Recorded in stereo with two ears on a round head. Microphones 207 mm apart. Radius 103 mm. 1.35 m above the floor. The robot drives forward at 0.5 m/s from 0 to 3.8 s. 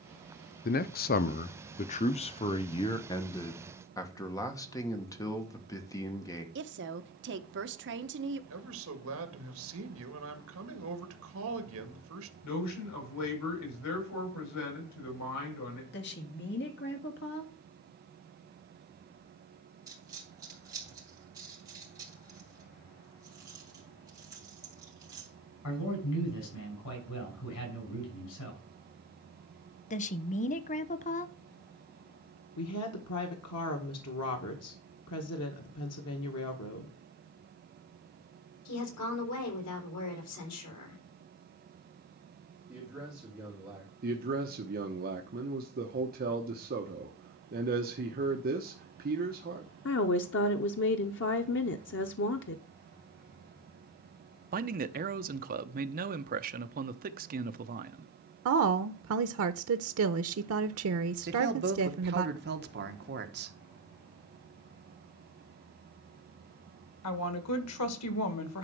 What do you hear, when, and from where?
0.7 s a man speaking: 40° left (ahead or behind), 0.6 m; by 6.5 s 15° left (ahead or behind), 1.5 m
6.5 s a woman speaking: 55° right (ahead or behind), 0.9 m
8.5 s a man speaking: 70° right (ahead or behind), 1.9 m
12.4 s a man speaking: 90° left, 5 m
15.9 s a woman speaking: 50° left (ahead or behind), 2.0 m
19.9 s a dropped coin: 20° right (ahead or behind), 4 m
25.6 s a man speaking: 80° left, 6.5 m
29.9 s a woman speaking: 35° left (ahead or behind), 0.8 m
32.6 s a woman speaking: 75° left (ahead or behind), 1.6 m
38.6 s a woman speaking: 85° left, 4 m
42.7 s a man speaking: 10° right (ahead or behind), 3.5 m
44.0 s a man speaking: 45° right (ahead or behind), 1.1 m
49.9 s a woman speaking: 55° left (ahead or behind), 0.7 m
54.5 s a man speaking: 40° right (ahead or behind), 0.8 m
58.5 s a woman speaking: 65° right (ahead or behind), 0.6 m
61.3 s a man speaking: 50° right (ahead or behind), 1.2 m
67.0 s a woman speaking: 80° left, 1.7 m